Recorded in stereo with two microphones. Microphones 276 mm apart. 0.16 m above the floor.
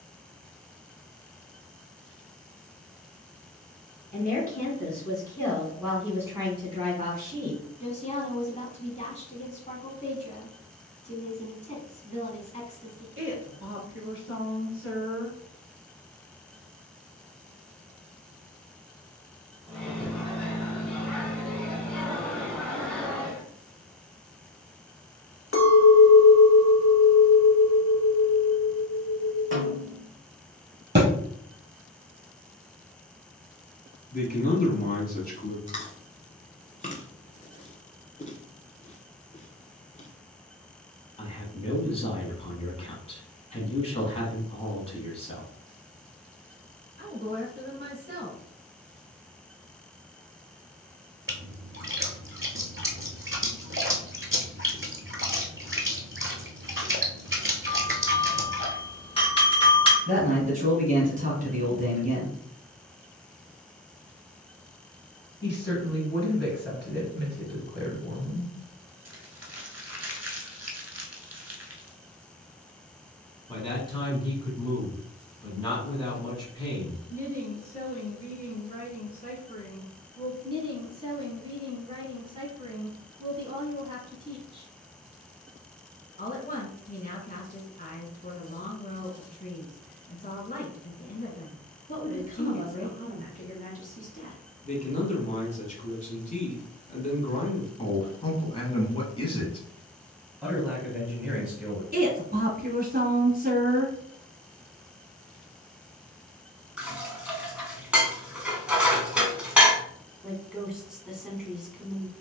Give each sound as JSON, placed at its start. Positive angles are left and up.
{"t": 4.1, "sound": "a woman speaking", "side_deg": 35, "distance_m": 2.0}
{"t": 7.8, "sound": "a woman speaking", "side_deg": 25, "distance_m": 1.1}
{"t": 13.2, "sound": "a woman speaking", "side_deg": -50, "distance_m": 2.0}
{"t": 19.7, "sound": "a microwave", "side_deg": 5, "distance_m": 1.0}
{"t": 25.5, "sound": "a clink", "side_deg": 50, "distance_m": 1.0}
{"t": 29.5, "sound": "a snare drum", "side_deg": -45, "distance_m": 1.5}
{"t": 30.9, "sound": "a thud", "side_deg": -40, "distance_m": 1.5}
{"t": 34.1, "sound": "a man speaking", "side_deg": 30, "distance_m": 1.4}
{"t": 35.7, "sound": "chewing", "side_deg": 25, "distance_m": 0.8}
{"t": 41.2, "sound": "a man speaking", "side_deg": 20, "distance_m": 1.1}
{"t": 47.0, "sound": "a woman speaking", "side_deg": -40, "distance_m": 1.5}
{"t": 51.3, "sound": "a splash", "side_deg": -45, "distance_m": 0.8}
{"t": 57.7, "sound": "a doorbell", "side_deg": 20, "distance_m": 2.0}
{"t": 60.1, "sound": "a man speaking", "side_deg": -30, "distance_m": 1.6}
{"t": 65.4, "sound": "a woman speaking", "side_deg": 40, "distance_m": 2.0}
{"t": 69.0, "sound": "crumpling", "side_deg": -65, "distance_m": 0.8}
{"t": 73.5, "sound": "a man speaking", "side_deg": 15, "distance_m": 1.5}
{"t": 77.1, "sound": "a woman speaking", "side_deg": 30, "distance_m": 1.4}
{"t": 80.4, "sound": "a woman speaking", "side_deg": -20, "distance_m": 1.2}
{"t": 86.2, "sound": "a woman speaking", "side_deg": 30, "distance_m": 1.3}
{"t": 91.9, "sound": "a woman speaking", "side_deg": 30, "distance_m": 1.6}
{"t": 94.6, "sound": "a man speaking", "side_deg": 25, "distance_m": 1.2}
{"t": 97.8, "sound": "a man speaking", "side_deg": 20, "distance_m": 1.0}
{"t": 100.4, "sound": "a man speaking", "side_deg": 0, "distance_m": 1.4}
{"t": 101.9, "sound": "a woman speaking", "side_deg": -35, "distance_m": 1.2}
{"t": 106.8, "sound": "dishes clattering", "side_deg": -5, "distance_m": 0.9}
{"t": 110.2, "sound": "a woman speaking", "side_deg": -5, "distance_m": 1.2}